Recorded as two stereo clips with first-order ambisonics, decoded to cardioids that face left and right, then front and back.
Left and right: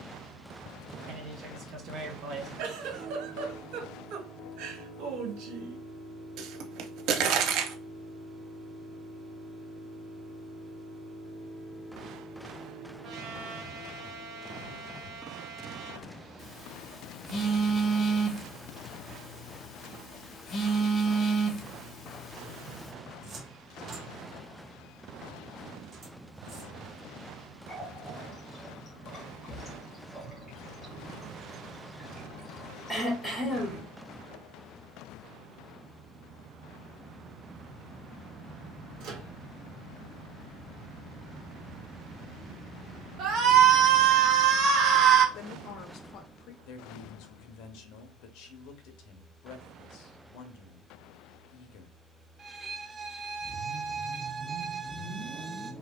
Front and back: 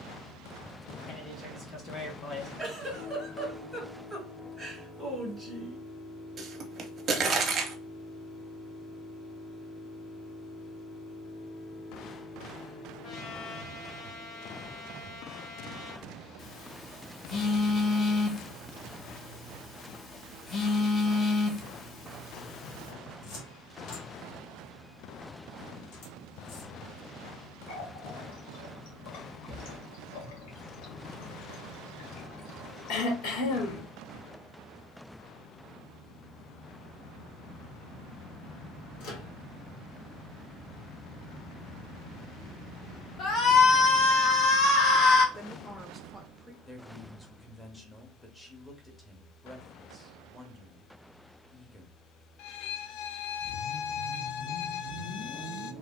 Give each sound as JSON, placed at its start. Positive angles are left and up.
{"t": 1.1, "sound": "a man speaking", "azimuth_deg": -55, "distance_m": 1.5}
{"t": 2.6, "sound": "a giggle", "azimuth_deg": -85, "distance_m": 1.7}
{"t": 6.4, "sound": "a pop", "azimuth_deg": -120, "distance_m": 0.8}
{"t": 13.0, "sound": "a trumpet", "azimuth_deg": -55, "distance_m": 1.1}
{"t": 16.4, "sound": "a phone buzzing", "azimuth_deg": 55, "distance_m": 0.9}
{"t": 23.2, "sound": "a cupboard door", "azimuth_deg": -25, "distance_m": 1.3}
{"t": 27.7, "sound": "a running tap", "azimuth_deg": 5, "distance_m": 1.8}
{"t": 32.9, "sound": "throat clearing", "azimuth_deg": 5, "distance_m": 2.0}
{"t": 39.0, "sound": "a microwave", "azimuth_deg": -45, "distance_m": 1.7}
{"t": 43.2, "sound": "a shout", "azimuth_deg": -55, "distance_m": 1.4}
{"t": 45.4, "sound": "a woman speaking", "azimuth_deg": 95, "distance_m": 0.8}
{"t": 46.7, "sound": "a man speaking", "azimuth_deg": 85, "distance_m": 1.0}
{"t": 52.4, "sound": "a violin", "azimuth_deg": -15, "distance_m": 0.5}